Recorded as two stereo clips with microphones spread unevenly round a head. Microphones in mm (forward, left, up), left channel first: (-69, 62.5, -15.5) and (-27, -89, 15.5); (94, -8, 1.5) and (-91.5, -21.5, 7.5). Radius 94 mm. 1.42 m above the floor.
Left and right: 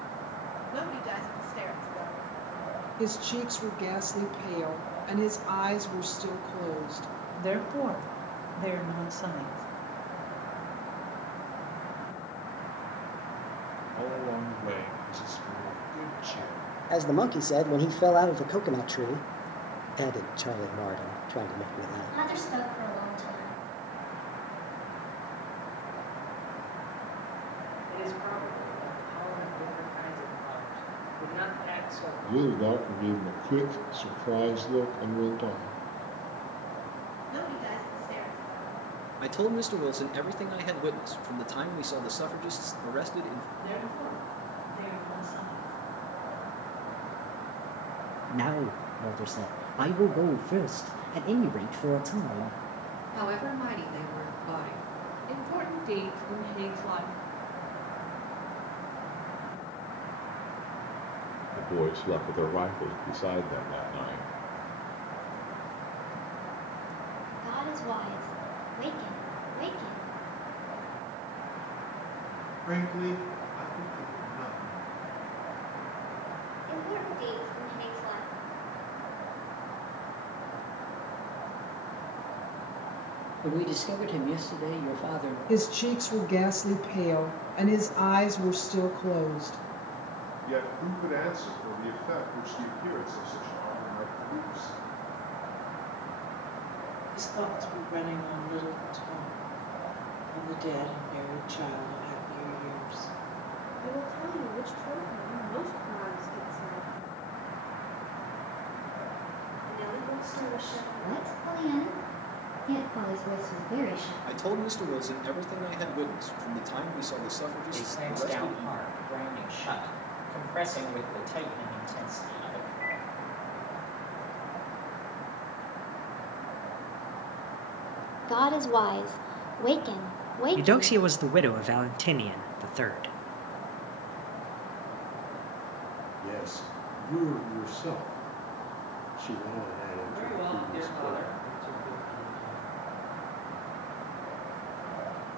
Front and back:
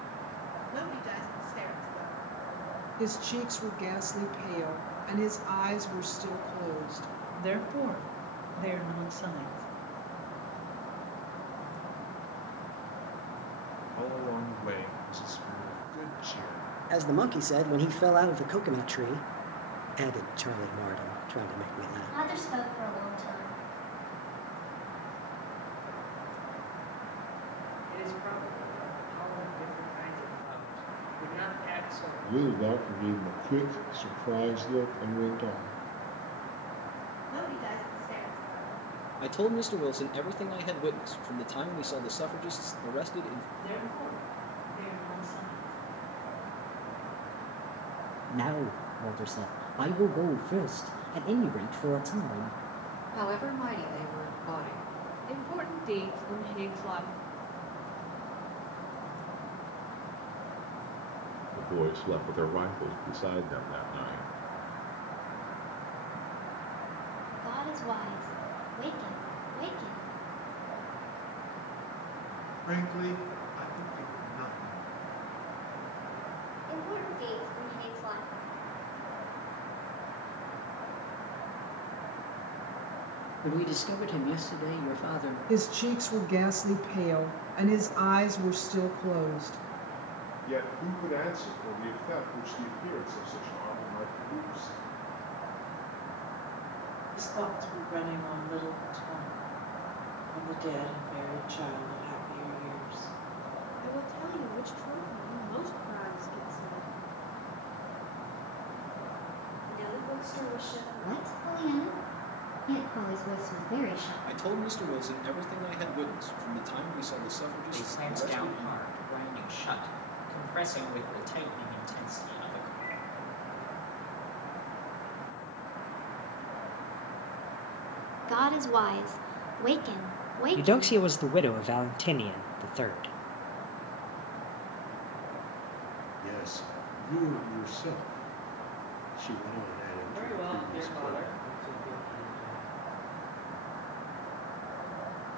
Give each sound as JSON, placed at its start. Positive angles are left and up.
{"t": 0.7, "sound": "a woman speaking", "azimuth_deg": -130, "distance_m": 3.0}
{"t": 3.0, "sound": "a woman speaking", "azimuth_deg": -135, "distance_m": 1.0}
{"t": 7.4, "sound": "a woman speaking", "azimuth_deg": -140, "distance_m": 1.5}
{"t": 13.9, "sound": "a man speaking", "azimuth_deg": -15, "distance_m": 1.4}
{"t": 16.9, "sound": "a man speaking", "azimuth_deg": 165, "distance_m": 0.7}
{"t": 22.1, "sound": "a woman speaking", "azimuth_deg": -90, "distance_m": 9.5}
{"t": 27.9, "sound": "a man speaking", "azimuth_deg": -130, "distance_m": 5.5}
{"t": 32.2, "sound": "a man speaking", "azimuth_deg": -125, "distance_m": 1.5}
{"t": 37.3, "sound": "a woman speaking", "azimuth_deg": -70, "distance_m": 9.5}
{"t": 39.2, "sound": "a man speaking", "azimuth_deg": -50, "distance_m": 0.9}
{"t": 43.6, "sound": "a woman speaking", "azimuth_deg": -50, "distance_m": 8.5}
{"t": 48.3, "sound": "a man speaking", "azimuth_deg": -115, "distance_m": 0.7}
{"t": 53.1, "sound": "a woman speaking", "azimuth_deg": -65, "distance_m": 4.0}
{"t": 55.3, "sound": "a woman speaking", "azimuth_deg": -85, "distance_m": 1.6}
{"t": 61.6, "sound": "a man speaking", "azimuth_deg": 155, "distance_m": 0.7}
{"t": 67.4, "sound": "a woman speaking", "azimuth_deg": -110, "distance_m": 3.5}
{"t": 72.7, "sound": "a man speaking", "azimuth_deg": 15, "distance_m": 3.5}
{"t": 76.7, "sound": "a woman speaking", "azimuth_deg": -105, "distance_m": 8.0}
{"t": 83.4, "sound": "a man speaking", "azimuth_deg": -10, "distance_m": 1.7}
{"t": 85.5, "sound": "a woman speaking", "azimuth_deg": 155, "distance_m": 0.9}
{"t": 90.5, "sound": "a man speaking", "azimuth_deg": -50, "distance_m": 1.9}
{"t": 97.1, "sound": "a woman speaking", "azimuth_deg": -95, "distance_m": 6.5}
{"t": 103.8, "sound": "a woman speaking", "azimuth_deg": 25, "distance_m": 3.0}
{"t": 109.7, "sound": "a woman speaking", "azimuth_deg": -30, "distance_m": 5.5}
{"t": 111.0, "sound": "a woman speaking", "azimuth_deg": -30, "distance_m": 1.9}
{"t": 114.2, "sound": "a man speaking", "azimuth_deg": -140, "distance_m": 1.4}
{"t": 117.7, "sound": "a man speaking", "azimuth_deg": 5, "distance_m": 3.0}
{"t": 122.8, "sound": "a microwave", "azimuth_deg": -55, "distance_m": 1.8}
{"t": 128.2, "sound": "a woman speaking", "azimuth_deg": 165, "distance_m": 0.8}
{"t": 130.6, "sound": "a man speaking", "azimuth_deg": -55, "distance_m": 0.5}
{"t": 136.2, "sound": "a man speaking", "azimuth_deg": 25, "distance_m": 2.5}
{"t": 140.1, "sound": "a man speaking", "azimuth_deg": -95, "distance_m": 4.0}